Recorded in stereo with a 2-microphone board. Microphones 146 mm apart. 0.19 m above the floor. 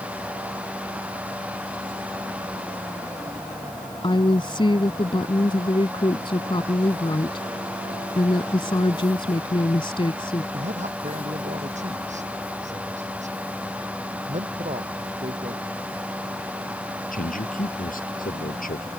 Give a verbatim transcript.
I will see that the buttons of the recruits are properly bright, and that the sergeants make no mistakes. I have had plenty of water troops, said Professor. Head put off, please wait. Change your keepers, said Lord Churchill.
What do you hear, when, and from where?
4.0 s a woman speaking: 35° left (ahead or behind)
10.5 s a man speaking: 50° right (ahead or behind)
17.1 s a man speaking: 65° left (ahead or behind)